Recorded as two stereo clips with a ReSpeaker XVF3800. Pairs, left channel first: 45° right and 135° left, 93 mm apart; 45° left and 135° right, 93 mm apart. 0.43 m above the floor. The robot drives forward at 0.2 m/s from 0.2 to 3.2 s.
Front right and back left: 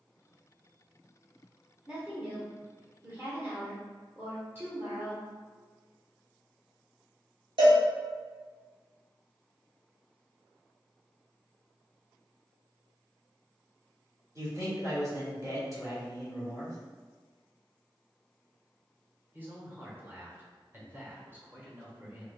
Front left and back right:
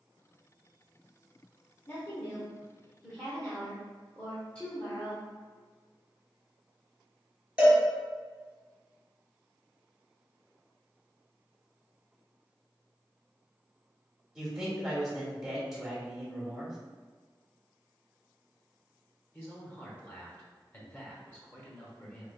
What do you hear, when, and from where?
1.9 s a woman speaking: 80° left, 1.2 m; by 5.2 s 105° left, 1.2 m
7.6 s a cowbell: 150° left, 1.7 m
14.3 s a man speaking: 140° left, 1.2 m
19.3 s a man speaking: 90° left, 1.1 m